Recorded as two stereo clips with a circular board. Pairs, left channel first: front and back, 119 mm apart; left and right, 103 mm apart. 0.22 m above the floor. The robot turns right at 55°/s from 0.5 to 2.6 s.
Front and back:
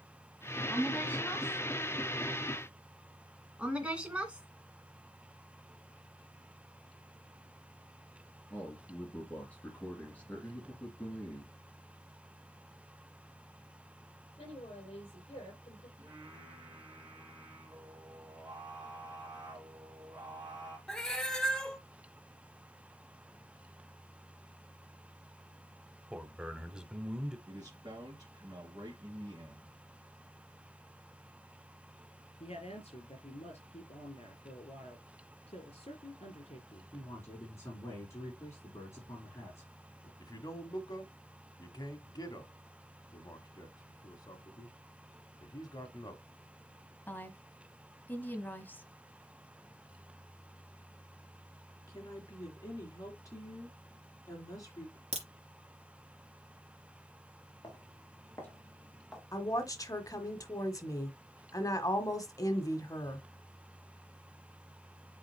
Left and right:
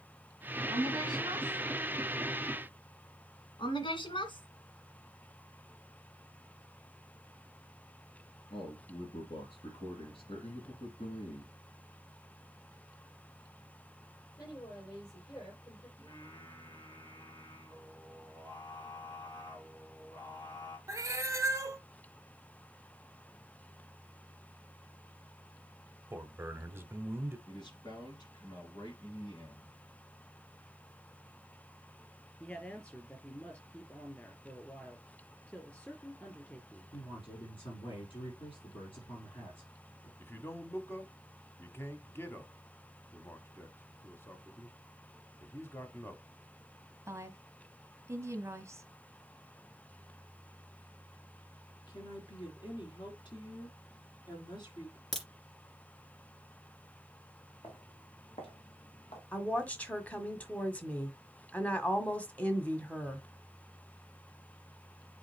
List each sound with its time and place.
0.7 s a woman speaking: 90° right, 2.0 m; by 1.6 s 40° right, 2.0 m
3.6 s a woman speaking: 100° left, 2.0 m
8.5 s a man speaking: 75° left, 2.5 m
14.4 s a woman speaking: 40° left, 5.5 m
16.0 s singing: 130° left, 3 m
20.9 s a cat meowing: 80° right, 0.8 m
26.1 s a man speaking: 110° right, 1.0 m
27.5 s a man speaking: 130° left, 3 m
32.4 s a woman speaking: 20° left, 4 m
36.9 s a man speaking: 60° left, 5.5 m
40.2 s a man speaking: 35° left, 1.2 m
47.1 s a woman speaking: 60° right, 1.1 m
51.9 s a woman speaking: 55° left, 3.5 m
55.1 s a crack: 175° left, 2.5 m
57.6 s footsteps: 55° left, 4.5 m; by 59.2 s 90° left, 3 m
59.3 s a woman speaking: 25° left, 1.3 m